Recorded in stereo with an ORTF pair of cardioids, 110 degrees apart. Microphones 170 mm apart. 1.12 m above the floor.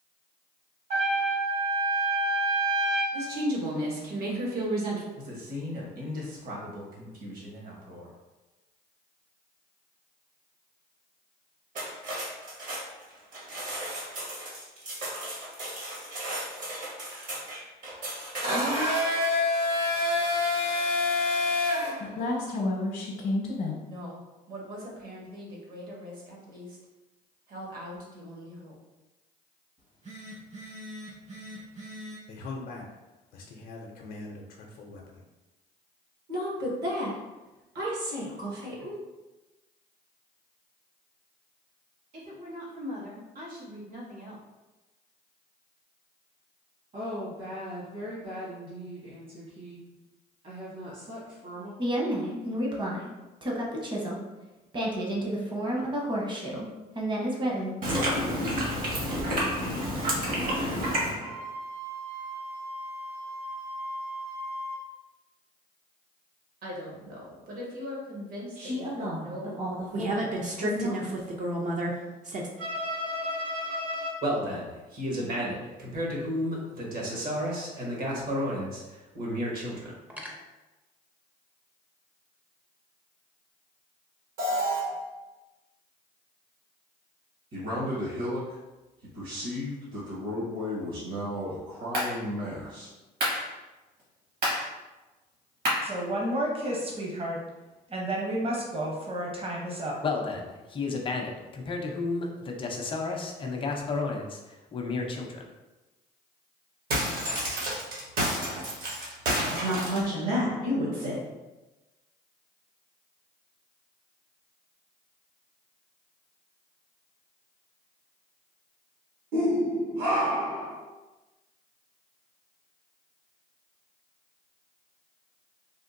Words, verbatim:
This changeableness can make her feel resentful. was a scene of indescribable confusion and uproar. At last, however, she came to them. No, what was apparently the greater risk at least held out the only hope. They hung back, lest he have at command a dreadful weapon. Not but that. I say, Uncle Phaeton. If it were not for Mother, I should read nothing else. Oh, bad, very bad indeed, answered he. I have not slept for a moment. The young man, in reply, took up the chisel, bent it into the form of a horseshoe, and then his weapon. I don't know, but if you are convinced... She alone of all the... We haven't been strict enough with the girl, Mother, said... Well then, he is a bandit, compared to whom the Decisaris and the Gasparonians were mere children. He rounded a hillock. He perceived that the roadway was now a crying mass. So one more kiss, sweetheart, and then we must go, for our time is up. Well then, he is a bandit, compared to whom the Decisaris and the Gasparonians were mere children. Not much of that, you would say.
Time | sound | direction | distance
0.9 | a trumpet | 70° right | 1.9 m
3.1 | a woman speaking | 65° right | 1.1 m
5.2 | a man speaking | 55° right | 1.2 m
11.8 | cutlery clinking | 55° right | 1.1 m
18.4 | a blender | 65° right | 1.7 m
22.0 | a woman speaking | 55° left | 0.8 m
23.9 | a woman speaking | 60° right | 1.3 m
29.8 | a phone buzzing | 45° right | 1.1 m
32.3 | a man speaking | 60° left | 0.6 m
36.3 | a woman speaking | 70° right | 1.4 m
42.1 | a woman speaking | 60° right | 2.0 m
46.9 | a woman speaking | 55° right | 1.5 m
51.8 | a woman speaking | 30° right | 0.8 m
57.8 | chewing | 55° right | 1.3 m
61.2 | a flute | 70° right | 1.9 m
66.6 | a woman speaking | 65° right | 1.3 m
68.5 | a woman speaking | 45° right | 1.0 m
69.9 | a woman speaking | 50° right | 0.6 m
72.6 | a violin | 45° right | 0.8 m
74.2 | a man speaking | 60° right | 1.2 m
80.1 | cutlery clinking | 10° right | 0.5 m
84.4 | an alarm | 55° right | 0.9 m
87.5 | a man speaking | 60° right | 1.4 m
91.9 | a clap | 60° right | 1.5 m
95.8 | a woman speaking | 35° right | 0.8 m
100.0 | a man speaking | 30° left | 0.6 m
106.9 | breaking glass | 65° right | 1.2 m
109.4 | a woman speaking | 65° right | 1.4 m
119.3 | a shout | 60° right | 0.9 m